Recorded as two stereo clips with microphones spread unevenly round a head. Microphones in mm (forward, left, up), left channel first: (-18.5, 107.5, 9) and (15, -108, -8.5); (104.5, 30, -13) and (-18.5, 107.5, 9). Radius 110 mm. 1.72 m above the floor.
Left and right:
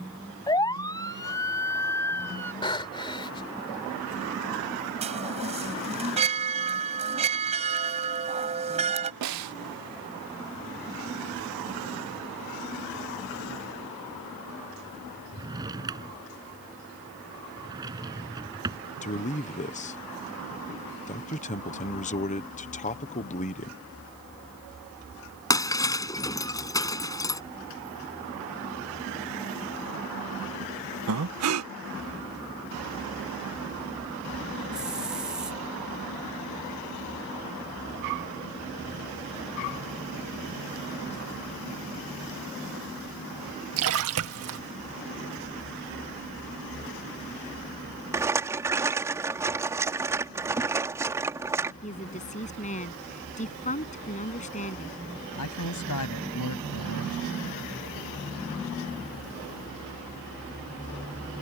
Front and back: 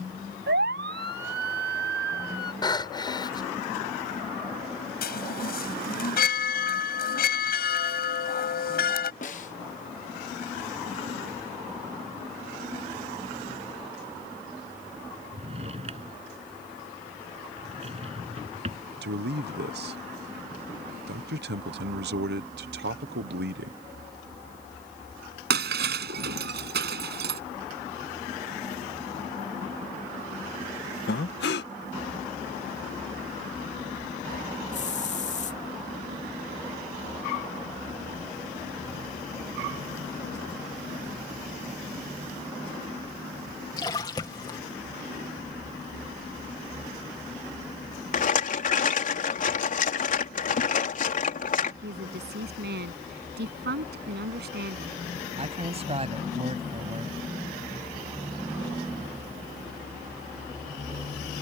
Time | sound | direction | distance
0.5 | a siren | 170° left | ?
2.6 | breathing | 30° left | ?
5.0 | a chime | 15° right | ?
9.2 | a snare drum | 90° right | ?
15.3 | a drawer | 155° right | ?
19.0 | a man speaking | 160° left | ?
25.5 | breaking glass | 175° left | ?
31.1 | breathing | 60° right | ?
34.7 | a hiss | 5° left | ?
43.8 | a splash | 105° right | ?
48.1 | a rattle | straight ahead | ?
51.8 | a woman speaking | 160° left | ?
55.4 | a man speaking | 105° left | ?